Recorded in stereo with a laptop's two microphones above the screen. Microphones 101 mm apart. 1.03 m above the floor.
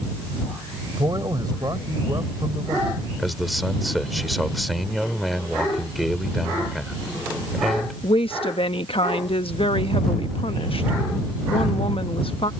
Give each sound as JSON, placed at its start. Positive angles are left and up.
{"t": 1.0, "sound": "a man speaking", "side_deg": -45}
{"t": 3.2, "sound": "a man speaking", "side_deg": 0}
{"t": 8.0, "sound": "a woman speaking", "side_deg": 65}